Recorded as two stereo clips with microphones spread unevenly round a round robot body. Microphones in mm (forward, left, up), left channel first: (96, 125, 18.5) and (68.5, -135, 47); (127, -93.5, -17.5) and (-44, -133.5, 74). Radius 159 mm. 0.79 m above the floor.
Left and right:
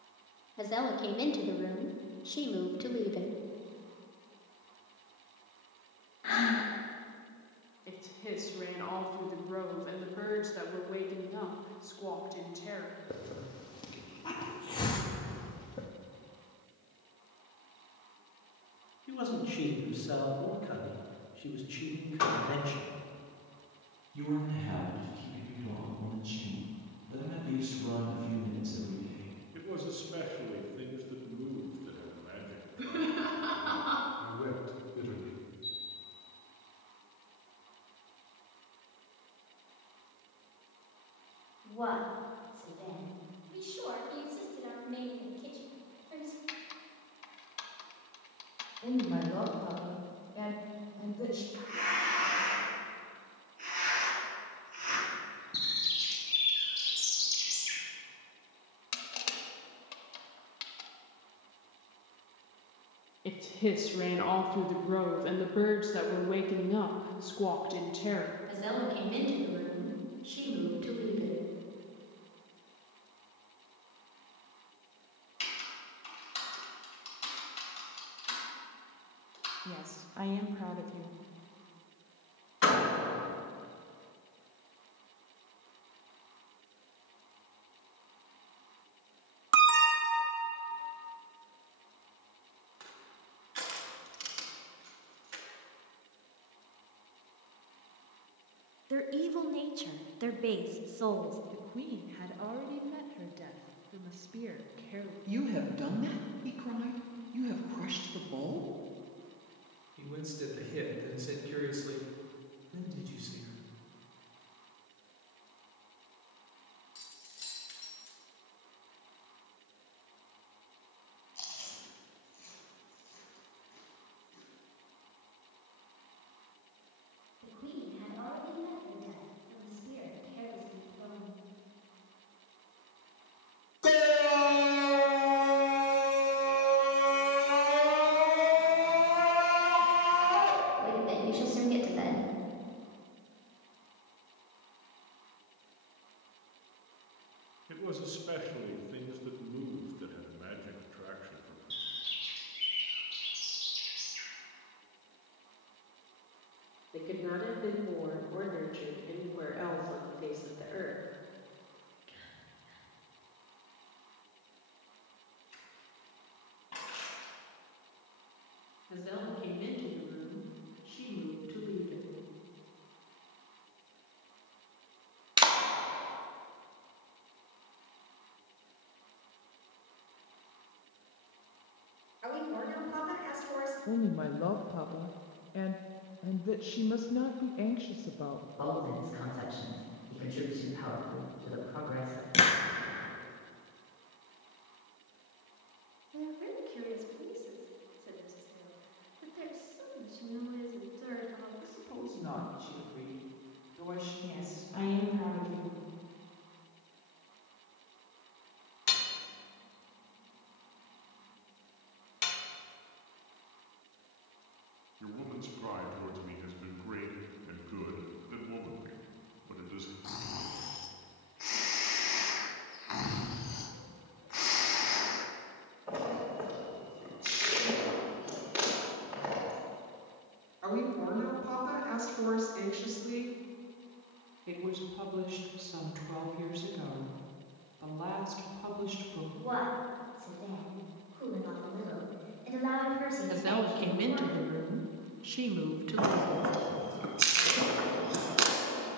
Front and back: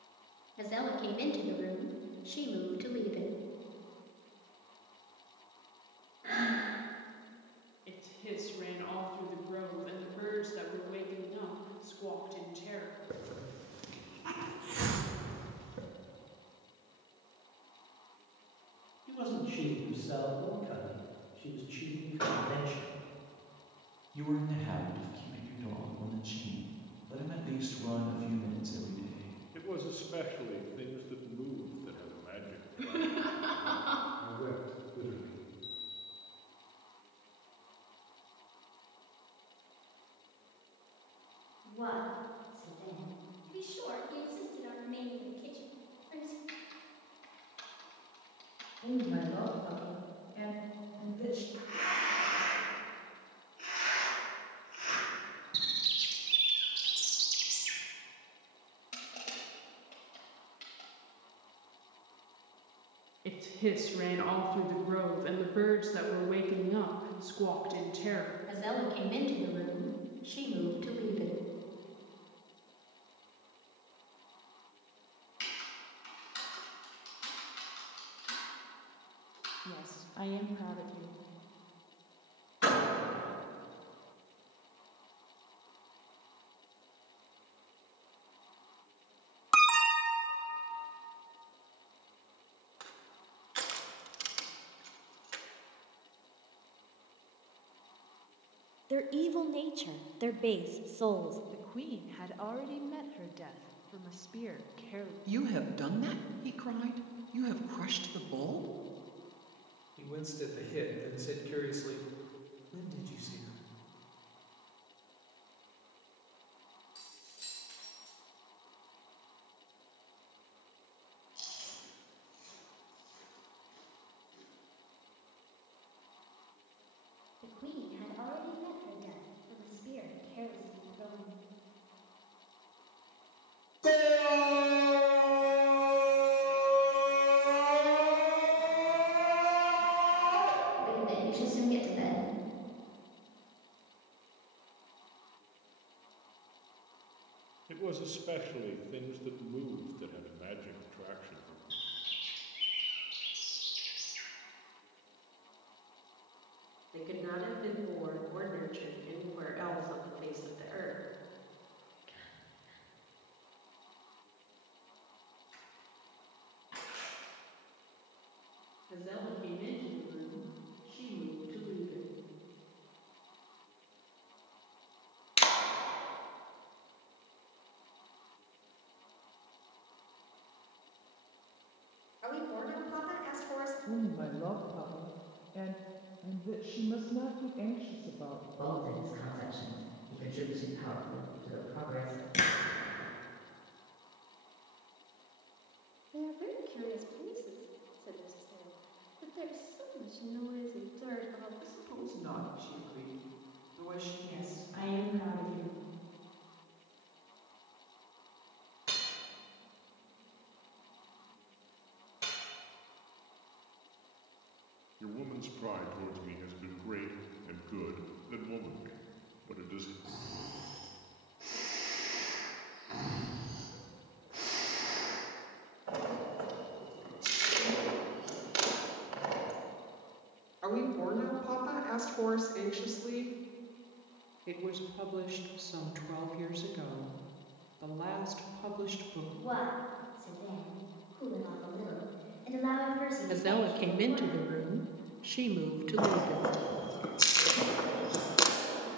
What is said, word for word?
As Ella came into the room, she moved to leave it. Its hiss ran all through the grove, and the birds that were wakening up squawked in terror. She wasn't cheap herself or cunning. She was cheap and adventure. You are in the habit of keeping your dog on the chain. Let him at least run a few minutes every day. It was especially things that moved that had a magic attraction. I wept bitterly. What? said Ben. To be short, he insisted on remaining in the kitchen. For his... Only my love, Papa. And I wish... Its hiss ran all through the grove, and the birds that were wakening up squawked in terror. As Ella came into the room, she moved to leave it. Yes, I am proud of you. Their evil nature, their base souls. The queen had already met her death from a spear careless. You have done that? He cried. You have crushed the bull? He winced at the hit, then said curiously, When did you see her? The queen had already met her death from a spear carelessly thrown. Wait a bit, we shall soon get to bed. It was especially things that moved that had a magic attraction for me. They could not have been born or nurtured anywhere else on the face of the earth. As Ella came into the room, she moved to leave it. Are we bored now, Papa? asked Horace. Only my love, Papa. And and that she must not be anxious about. All within his conceptions, he contributed powerfully to the progress of... They are very curious places, said Missus Hale, but there is so much noise and dirt all... I suppose not, she agreed, though I should... Yes, I am proud of you. Your woman's pride towards me has been great and good and womanly, but it does... Are we bored now, Papa? asked Horace anxiously. It was published some twelve years ago. The last published book... What? said Ben, cooling off a little, and allowing Percy to... As Ella came into the room, she moved to leave it.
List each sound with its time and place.
0.6 s a woman speaking: 10° left, 1.5 m
6.2 s breathing: 130° left, 0.6 m
7.9 s a woman speaking: 10° left, 1.9 m
13.1 s a hiss: 150° left, 0.8 m
19.1 s a man speaking: 55° left, 2 m
22.2 s a door slam: 75° left, 2 m
24.1 s a man speaking: 85° right, 3 m
29.5 s a man speaking: 55° right, 1.5 m
32.8 s laughter: 100° right, 1.2 m
34.2 s a man speaking: 75° left, 2 m
35.6 s a chime: 40° right, 3.5 m
41.6 s a woman speaking: straight ahead, 4.5 m
43.5 s a woman speaking: 25° right, 3.5 m
46.5 s typing on a keyboard: 80° left, 0.9 m
48.8 s a woman speaking: 10° left, 4 m
51.5 s tearing paper: 40° right, 4 m
55.5 s a bird: 165° left, 1.6 m
58.9 s crushing: 95° left, 0.7 m
63.2 s a woman speaking: 140° left, 0.5 m
68.5 s a woman speaking: 65° right, 4 m
75.4 s typing on a keyboard: 15° left, 3 m
79.7 s a woman speaking: 15° right, 1.2 m
82.6 s a door slam: 45° left, 4.5 m
89.5 s an alarm: 55° right, 1.2 m
92.8 s crushing: 145° right, 1.0 m
98.9 s a woman speaking: 90° right, 0.7 m
101.5 s a woman speaking: 50° right, 0.9 m
105.3 s a woman speaking: 160° right, 0.9 m
110.0 s a man speaking: 55° right, 2.5 m
117.0 s keys jangling: 40° left, 3 m
121.3 s chewing: straight ahead, 2.5 m
127.4 s a woman speaking: 110° right, 1.8 m
133.8 s a shout: 50° left, 2.5 m
140.8 s a woman speaking: 10° right, 4 m
147.7 s a man speaking: 100° right, 1.1 m
151.7 s a bird: 25° right, 3 m
156.9 s a woman speaking: 160° left, 1.9 m
161.8 s whispering: 50° right, 2.5 m
165.5 s crushing: 20° left, 4 m
168.9 s a woman speaking: 85° left, 2 m
175.4 s a clap: 20° right, 1.5 m
182.2 s a woman speaking: 40° right, 3 m
183.9 s a woman speaking: 70° left, 0.5 m
188.6 s a man speaking: 70° left, 2.5 m
192.3 s a hiss: 20° left, 0.9 m
196.1 s a woman speaking: 90° right, 1.7 m
201.6 s a woman speaking: 165° left, 2 m
204.2 s a woman speaking: 20° left, 4.5 m
208.9 s hammering: 120° left, 0.9 m
215.0 s a man speaking: 110° right, 1.0 m
220.0 s snoring: 120° left, 0.6 m
225.9 s a splash: straight behind, 1.6 m
230.6 s a woman speaking: 75° right, 3 m
234.5 s a woman speaking: 125° right, 1.4 m
239.3 s a woman speaking: 40° right, 4.5 m
243.3 s a woman speaking: 115° right, 1.0 m
246.0 s a splash: 75° right, 1.2 m